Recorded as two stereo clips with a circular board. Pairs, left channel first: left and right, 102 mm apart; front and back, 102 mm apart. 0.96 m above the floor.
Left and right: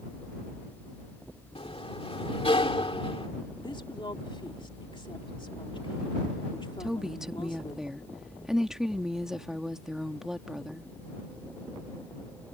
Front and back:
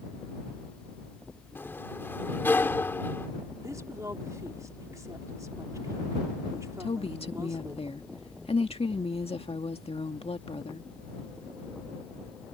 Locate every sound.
1.6 s a sliding door: 70° left
3.6 s a woman speaking: 125° left
6.8 s a woman speaking: 5° right